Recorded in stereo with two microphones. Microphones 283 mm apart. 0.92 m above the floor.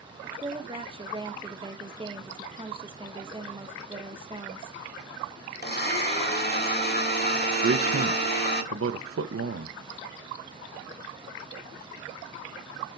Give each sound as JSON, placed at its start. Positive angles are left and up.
{"t": 0.2, "sound": "a woman speaking", "side_deg": -20, "distance_m": 0.8}
{"t": 5.6, "sound": "a blender", "side_deg": 35, "distance_m": 1.0}
{"t": 7.6, "sound": "a man speaking", "side_deg": -50, "distance_m": 0.5}